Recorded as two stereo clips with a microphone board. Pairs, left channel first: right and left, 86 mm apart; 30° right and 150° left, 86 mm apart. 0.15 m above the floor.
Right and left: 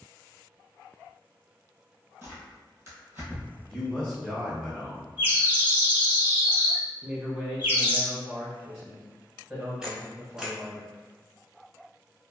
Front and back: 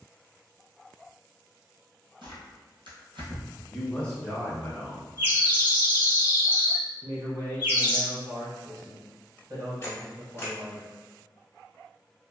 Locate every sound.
2.2 s tearing paper: 150° left, 1.1 m
3.7 s a man speaking: 55° right, 1.2 m
5.2 s a bird: 115° left, 0.7 m
7.0 s a man speaking: 175° left, 1.8 m
9.8 s a camera shutter: 10° left, 0.8 m